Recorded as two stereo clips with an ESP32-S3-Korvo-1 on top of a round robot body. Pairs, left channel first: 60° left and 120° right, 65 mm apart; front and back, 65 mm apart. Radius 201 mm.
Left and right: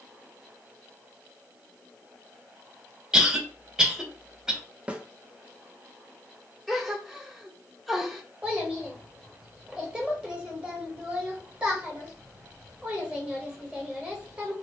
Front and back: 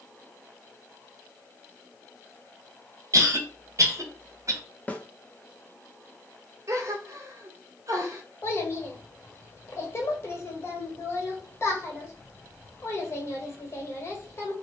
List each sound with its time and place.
3.1 s a cough: 160° left, 1.4 m
4.9 s a snare drum: 55° right, 0.8 m
6.7 s a gasp: 150° left, 1.1 m
8.4 s a child speaking: 50° right, 1.5 m